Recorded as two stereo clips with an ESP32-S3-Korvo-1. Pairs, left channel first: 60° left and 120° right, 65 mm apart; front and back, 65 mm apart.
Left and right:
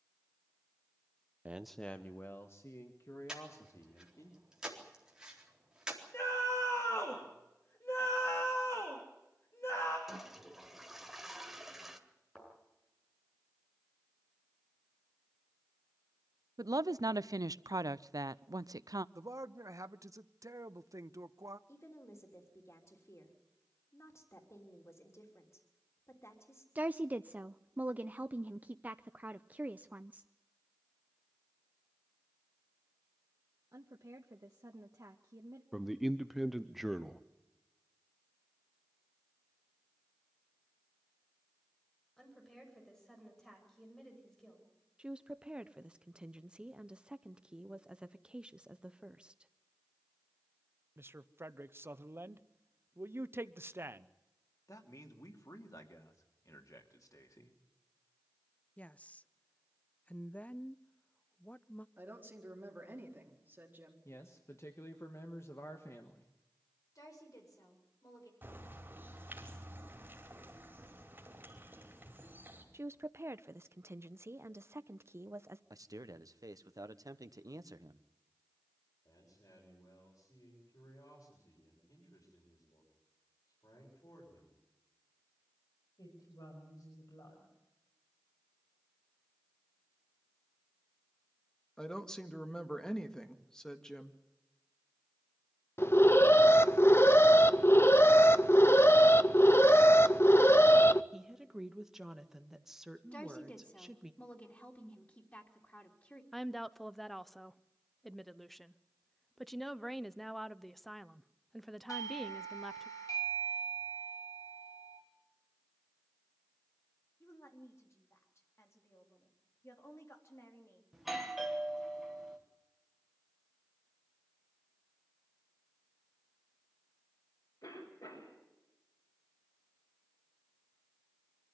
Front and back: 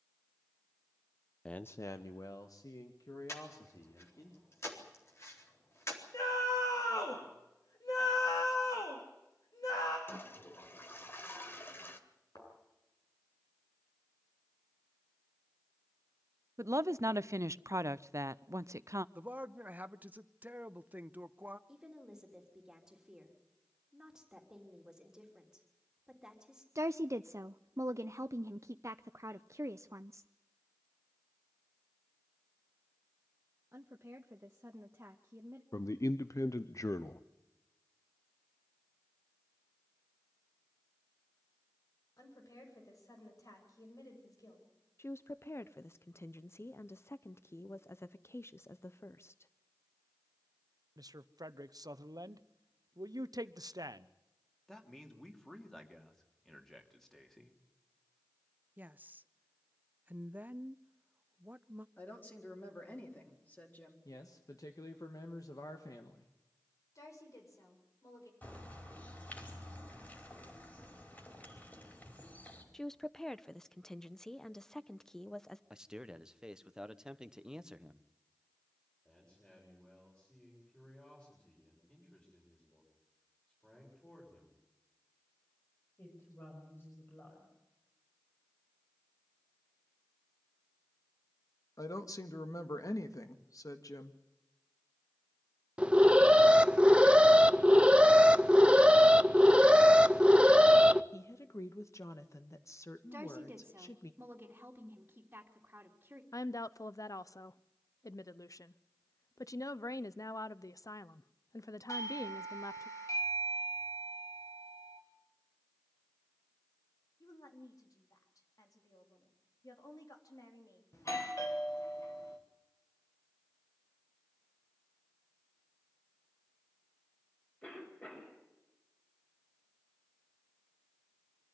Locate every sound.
1.4 s a man speaking: 70° right, 0.5 m; by 4.3 s 25° left, 3.5 m
3.3 s breathing: 40° right, 4 m
6.1 s a scream: 15° left, 3 m
10.1 s a toilet flushing: 35° right, 1.8 m
12.3 s a thud: 15° right, 8 m
16.6 s a woman speaking: 140° right, 0.6 m
19.1 s a man speaking: 120° right, 0.9 m
21.7 s a woman speaking: 100° left, 3 m
26.8 s a woman speaking: 175° right, 0.5 m
33.7 s a woman speaking: 130° right, 1.2 m
35.7 s a man speaking: 30° right, 0.7 m
42.2 s a woman speaking: 20° right, 6.5 m
45.0 s a woman speaking: 45° right, 0.6 m
51.0 s a man speaking: 170° right, 0.8 m
54.7 s a man speaking: 85° left, 3 m
58.8 s a woman speaking: 125° left, 0.7 m
62.0 s a woman speaking: 60° right, 4 m
64.0 s a man speaking: 20° left, 1.5 m
67.0 s a woman speaking: 35° left, 6.5 m
68.4 s a bird: 60° right, 5 m
72.7 s a woman speaking: 80° right, 0.7 m
75.7 s a man speaking: 100° right, 1.1 m
79.0 s a man speaking: 75° left, 7.5 m
86.0 s a woman speaking: 55° left, 6.5 m
91.8 s a woman speaking: 20° right, 1.7 m
95.8 s an alarm: 110° left, 0.7 m
101.1 s a woman speaking: 35° right, 1.6 m
103.1 s a woman speaking: 120° left, 2 m
106.3 s a woman speaking: 30° right, 0.6 m
111.9 s a doorbell: 35° left, 2.5 m
117.2 s a woman speaking: 20° left, 3.5 m
120.9 s a doorbell: 30° right, 2.5 m
127.6 s a cough: 65° left, 7.5 m